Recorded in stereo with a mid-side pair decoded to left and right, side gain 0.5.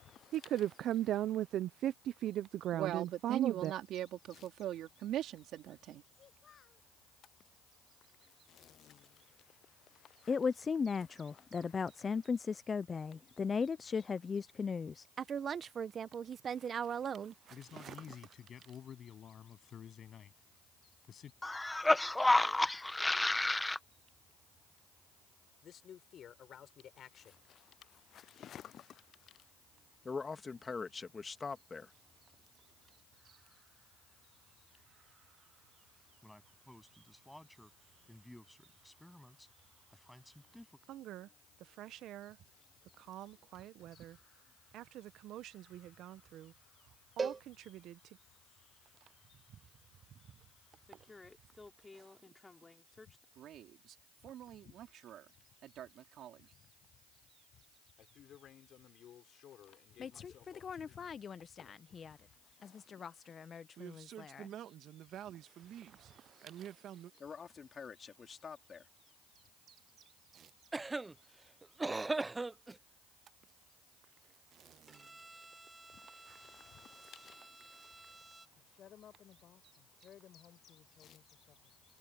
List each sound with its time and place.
0.3 s a woman speaking: 65° right
2.7 s a woman speaking: 70° right
6.1 s a child speaking: 40° left
10.3 s a woman speaking: 30° left
15.2 s a woman speaking: 45° right
17.5 s a man speaking: 45° left
21.4 s a cough: 10° left
25.6 s a man speaking: 50° left
30.1 s a man speaking: 25° left
36.2 s a man speaking: 5° left
40.9 s a woman speaking: 70° right
47.2 s a cowbell: 30° right
50.9 s a woman speaking: 15° left
53.4 s a man speaking: 65° right
58.0 s a man speaking: 55° left
60.0 s a woman speaking: 40° left
63.8 s a man speaking: 65° right
67.2 s a man speaking: 35° left
70.7 s a cough: 20° right
74.9 s a violin: 15° right
78.6 s a woman speaking: 50° left